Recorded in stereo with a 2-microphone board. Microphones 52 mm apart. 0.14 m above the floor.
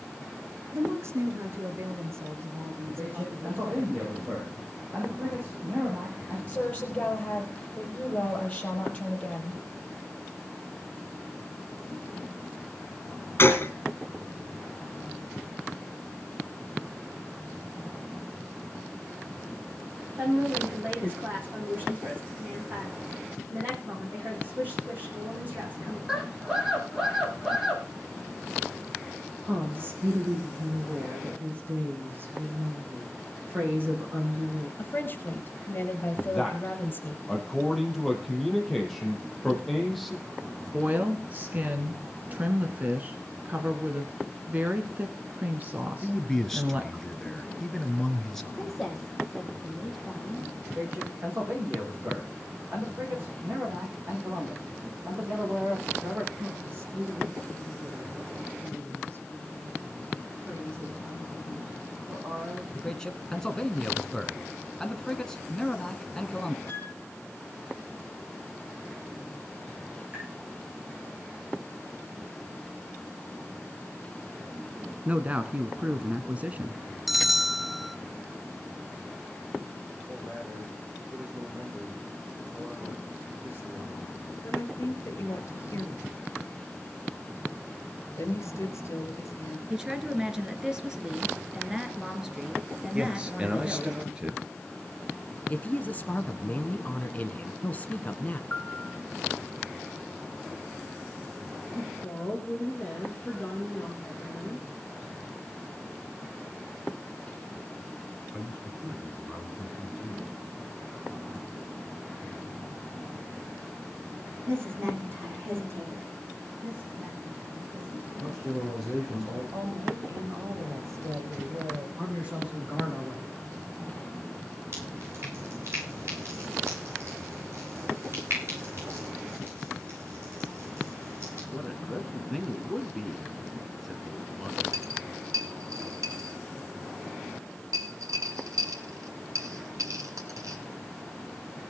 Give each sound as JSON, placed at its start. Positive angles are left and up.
{"t": 0.7, "sound": "a woman speaking", "side_deg": -50, "distance_m": 2.0}
{"t": 2.9, "sound": "a man speaking", "side_deg": -35, "distance_m": 7.0}
{"t": 6.5, "sound": "a woman speaking", "side_deg": 25, "distance_m": 4.5}
{"t": 13.4, "sound": "a gunshot", "side_deg": 45, "distance_m": 2.5}
{"t": 20.2, "sound": "a woman speaking", "side_deg": -35, "distance_m": 7.5}
{"t": 26.1, "sound": "a scream", "side_deg": -10, "distance_m": 6.5}
{"t": 29.4, "sound": "a woman speaking", "side_deg": -40, "distance_m": 7.5}
{"t": 34.8, "sound": "a woman speaking", "side_deg": 40, "distance_m": 1.9}
{"t": 36.2, "sound": "a man speaking", "side_deg": 0, "distance_m": 4.0}
{"t": 40.7, "sound": "a woman speaking", "side_deg": -30, "distance_m": 1.4}
{"t": 46.0, "sound": "a man speaking", "side_deg": 10, "distance_m": 1.9}
{"t": 48.6, "sound": "a woman speaking", "side_deg": 0, "distance_m": 5.0}
{"t": 50.6, "sound": "a man speaking", "side_deg": -40, "distance_m": 9.5}
{"t": 56.4, "sound": "a woman speaking", "side_deg": -45, "distance_m": 7.0}
{"t": 62.7, "sound": "a man speaking", "side_deg": 10, "distance_m": 1.4}
{"t": 66.7, "sound": "a flute", "side_deg": 50, "distance_m": 0.9}
{"t": 70.1, "sound": "tapping", "side_deg": -30, "distance_m": 7.5}
{"t": 75.0, "sound": "a man speaking", "side_deg": -30, "distance_m": 1.1}
{"t": 77.1, "sound": "a bell", "side_deg": -5, "distance_m": 0.5}
{"t": 80.1, "sound": "a man speaking", "side_deg": -35, "distance_m": 6.0}
{"t": 84.4, "sound": "a woman speaking", "side_deg": 60, "distance_m": 2.0}
{"t": 89.7, "sound": "a woman speaking", "side_deg": -10, "distance_m": 1.9}
{"t": 92.9, "sound": "a man speaking", "side_deg": -20, "distance_m": 2.0}
{"t": 95.5, "sound": "a woman speaking", "side_deg": 30, "distance_m": 1.2}
{"t": 98.5, "sound": "a piano", "side_deg": 30, "distance_m": 1.8}
{"t": 101.8, "sound": "a woman speaking", "side_deg": 15, "distance_m": 4.0}
{"t": 108.3, "sound": "a man speaking", "side_deg": -15, "distance_m": 10.0}
{"t": 114.5, "sound": "a woman speaking", "side_deg": -45, "distance_m": 9.0}
{"t": 116.6, "sound": "a woman speaking", "side_deg": -30, "distance_m": 5.5}
{"t": 118.2, "sound": "a man speaking", "side_deg": -20, "distance_m": 6.0}
{"t": 119.5, "sound": "a woman speaking", "side_deg": -70, "distance_m": 4.0}
{"t": 122.0, "sound": "a man speaking", "side_deg": -25, "distance_m": 5.0}
{"t": 124.7, "sound": "dripping", "side_deg": -50, "distance_m": 9.5}
{"t": 131.5, "sound": "a man speaking", "side_deg": 5, "distance_m": 1.3}
{"t": 134.7, "sound": "a dropped coin", "side_deg": -85, "distance_m": 3.0}